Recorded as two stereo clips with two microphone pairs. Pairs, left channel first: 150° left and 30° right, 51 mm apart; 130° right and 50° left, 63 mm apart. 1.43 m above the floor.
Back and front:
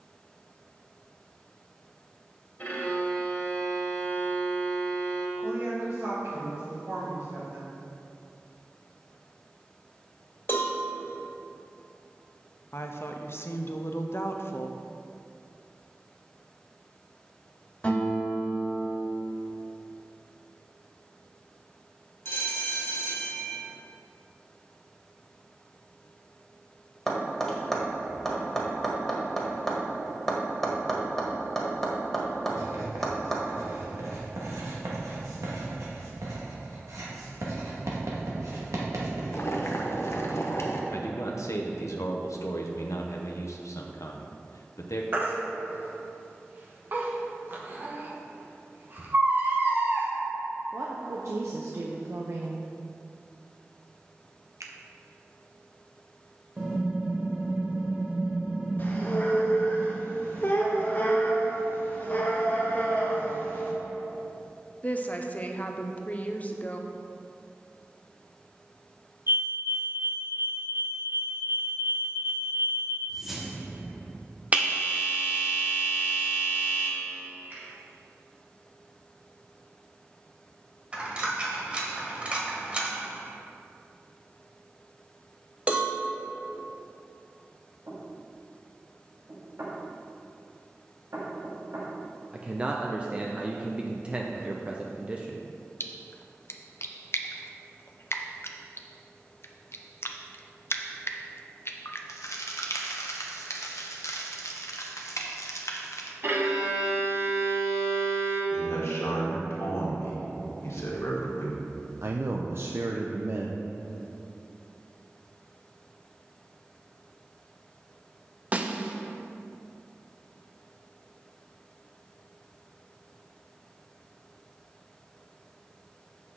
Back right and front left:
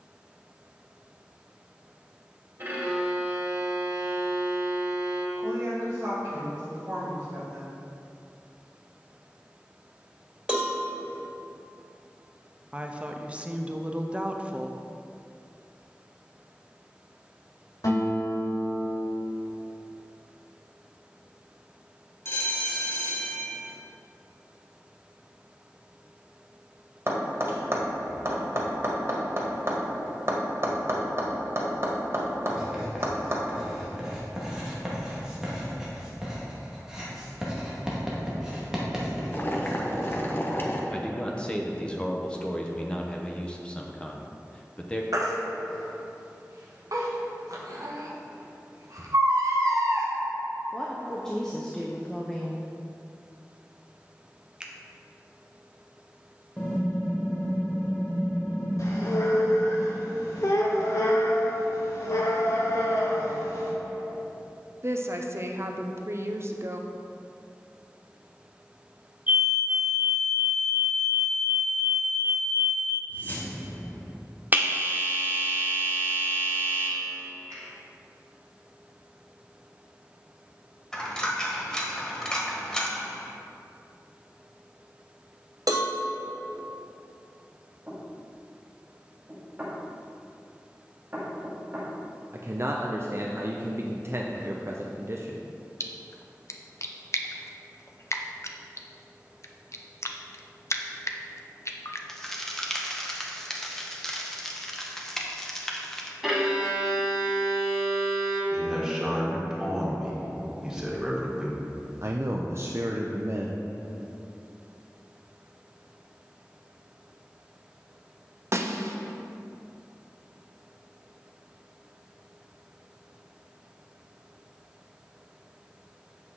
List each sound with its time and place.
2.6 s a violin: 100° left, 2 m
5.4 s a woman speaking: 10° right, 3 m
10.5 s a cowbell: 120° left, 2 m
12.7 s a woman speaking: 120° left, 0.6 m
17.8 s a guitar: 140° right, 2.5 m
22.2 s a bell: 175° right, 1.5 m
27.1 s tapping: 70° left, 1.5 m
32.5 s writing: 35° right, 1.8 m
39.3 s boiling: 175° left, 0.8 m
40.9 s a man speaking: 155° left, 0.6 m
45.1 s a baby crying: 20° left, 1.0 m
50.7 s a woman speaking: 55° right, 0.7 m
54.6 s a finger snap: 30° right, 0.8 m
56.6 s typing on a keyboard: 75° right, 1.5 m
58.8 s a squeak: 160° right, 1.2 m
64.8 s a woman speaking: 95° left, 0.6 m
69.3 s a fire alarm: 10° right, 1.5 m
73.1 s a whoosh: 105° right, 1.0 m
74.5 s a bell: 10° left, 1.2 m
77.5 s a finger snap: 20° left, 2 m
80.9 s a dropped coin: 70° right, 1.3 m
85.7 s a cowbell: 40° left, 1.2 m
87.9 s knocking: 15° right, 2 m
92.3 s a man speaking: 30° left, 0.5 m
95.8 s a splash: 170° right, 0.5 m
102.1 s a crack: 145° left, 0.9 m
106.2 s a violin: 40° right, 1.9 m
108.5 s a man speaking: 130° left, 1.7 m
112.0 s a man speaking: 5° left, 0.5 m
118.5 s a snare drum: 20° left, 0.6 m